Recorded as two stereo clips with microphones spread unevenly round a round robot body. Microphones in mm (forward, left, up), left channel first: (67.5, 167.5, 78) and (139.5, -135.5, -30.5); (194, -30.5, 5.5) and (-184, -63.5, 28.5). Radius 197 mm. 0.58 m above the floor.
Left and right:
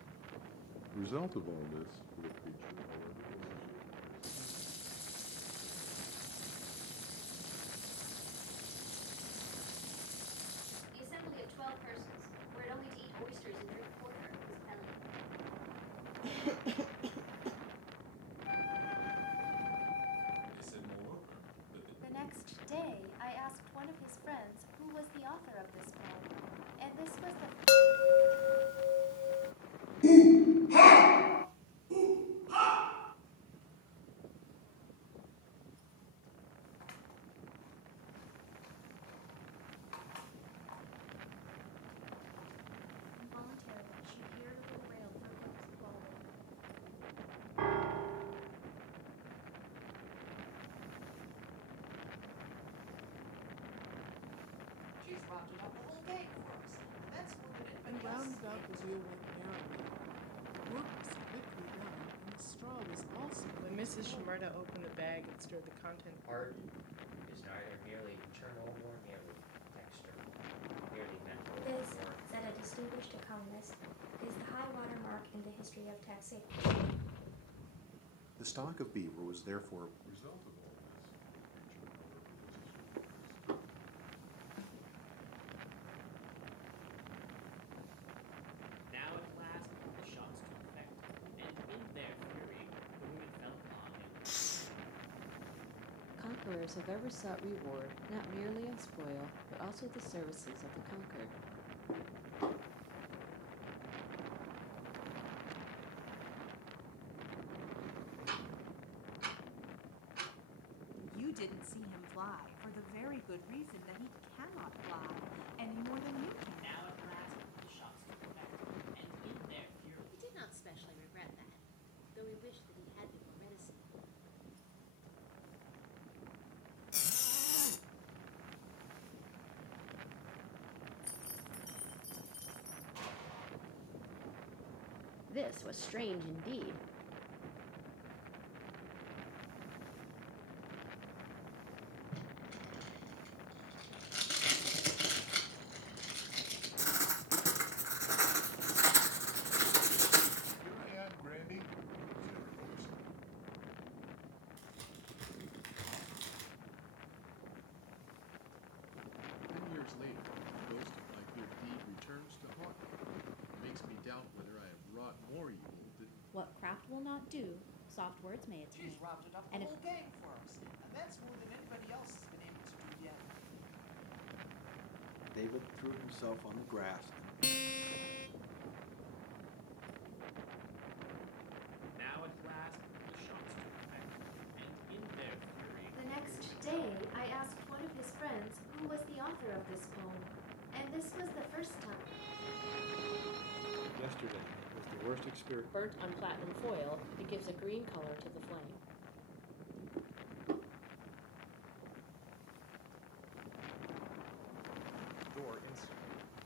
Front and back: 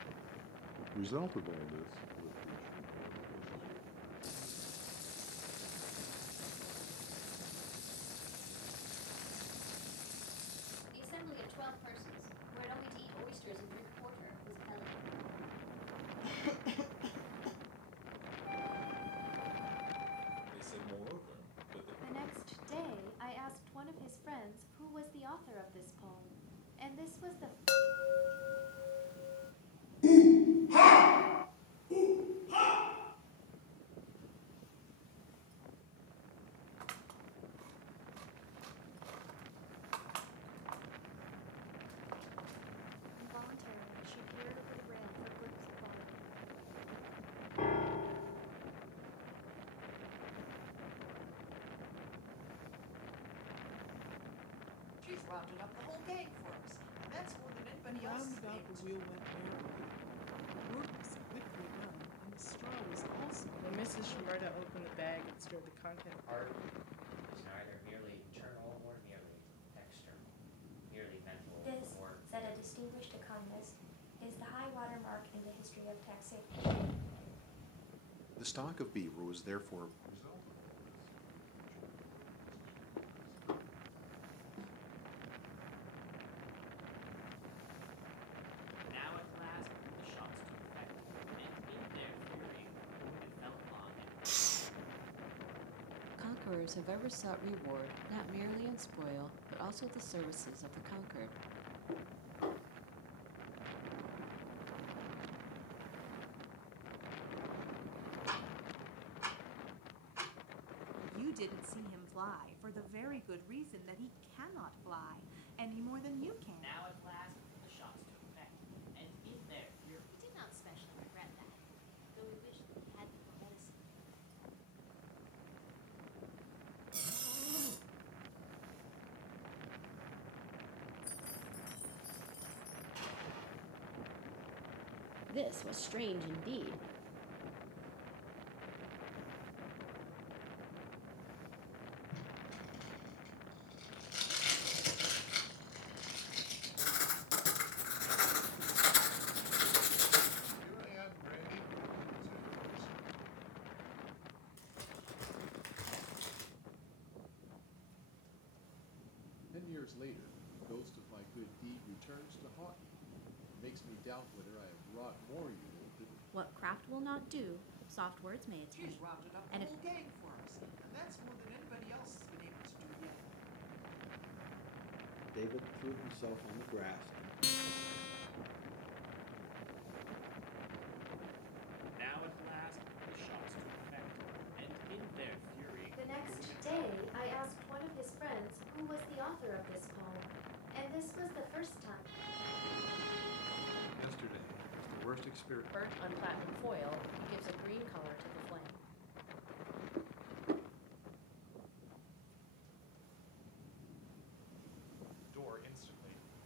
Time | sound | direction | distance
0.9 | a man speaking | 115° right | 0.7 m
4.2 | frying | 30° left | 3 m
10.9 | a woman speaking | 75° right | 5 m
16.2 | a cough | 20° right | 1.4 m
18.4 | a flute | 55° left | 3 m
20.5 | a man speaking | 100° right | 3 m
22.0 | a woman speaking | 90° left | 1.8 m
27.7 | a chime | 60° left | 0.5 m
30.0 | a shout | 30° left | 0.6 m
31.9 | a shout | 65° right | 1.6 m
36.8 | scissors | 170° left | 0.7 m
43.2 | a woman speaking | 120° right | 2.5 m
47.6 | a piano | 65° right | 1.2 m
55.0 | a woman speaking | 85° right | 4.5 m
57.9 | a woman speaking | 55° right | 1.0 m
63.6 | a woman speaking | 50° right | 1.1 m
66.3 | a man speaking | 40° left | 3 m
71.6 | a woman speaking | 35° left | 4.5 m
76.5 | a whoosh | 85° left | 0.5 m
78.4 | a man speaking | 80° right | 1.2 m
80.0 | a man speaking | 45° left | 3.5 m
83.0 | dishes clattering | 40° right | 1.4 m
84.6 | a snare drum | 105° left | 0.9 m
88.9 | a man speaking | 35° right | 2 m
94.2 | breathing | 170° left | 0.6 m
96.2 | a woman speaking | 145° right | 0.9 m
101.9 | dishes clattering | 20° left | 3.5 m
108.3 | ticking | 90° right | 1.7 m
111.1 | a woman speaking | 150° left | 0.9 m
116.6 | a man speaking | 35° left | 5.5 m
120.1 | a woman speaking | 35° left | 2 m
126.9 | a zipper | 105° left | 0.7 m
131.0 | keys jangling | 30° left | 5 m
132.9 | an explosion | 120° right | 4 m
135.3 | a woman speaking | 115° right | 0.7 m
142.1 | tape being pulled | 20° left | 5.5 m
146.8 | writing | 10° left | 2 m
150.6 | a man speaking | 15° left | 3.5 m
154.6 | a crack | 80° right | 3 m
159.5 | a man speaking | 65° left | 1.1 m
166.3 | a woman speaking | 170° right | 0.7 m
168.7 | a woman speaking | 130° left | 1.5 m
175.3 | a man speaking | 70° left | 1.3 m
177.4 | a guitar | 25° left | 1.1 m
181.9 | a man speaking | 110° right | 1.8 m
186.0 | a woman speaking | 30° left | 6 m
192.1 | a violin | 140° right | 3 m
194.0 | a man speaking | 25° right | 1.7 m
195.7 | a woman speaking | 25° left | 2 m
200.0 | dishes clattering | 110° right | 0.8 m
205.2 | a man speaking | 20° left | 2 m